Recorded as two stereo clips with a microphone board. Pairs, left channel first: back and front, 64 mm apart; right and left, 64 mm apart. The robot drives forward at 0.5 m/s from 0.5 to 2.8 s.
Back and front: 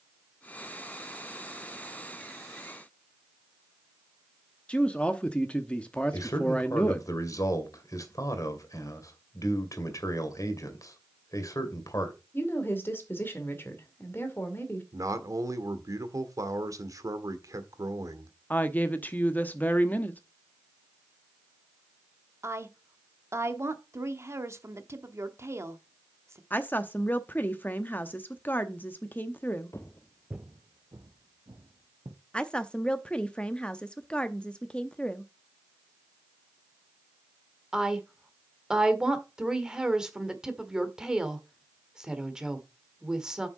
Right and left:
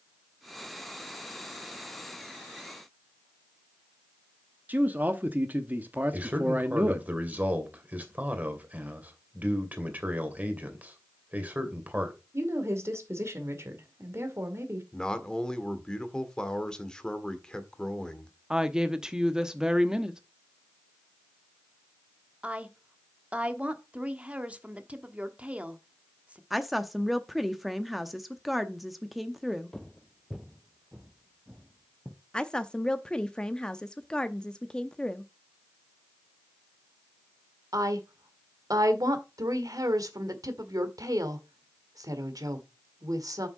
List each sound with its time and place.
4.7 s a man speaking: 125° left, 0.8 m
6.1 s a man speaking: 155° left, 2.5 m
12.3 s a woman speaking: 130° left, 2 m
14.9 s a man speaking: 15° right, 1.5 m
18.5 s a woman speaking: 160° left, 0.9 m
22.4 s a woman speaking: 25° left, 1.1 m
26.5 s a woman speaking: straight behind, 0.8 m
29.7 s footsteps: 170° right, 0.8 m; by 32.2 s 15° left, 2.5 m
32.3 s a woman speaking: 140° right, 0.5 m
37.7 s a woman speaking: 80° left, 1.6 m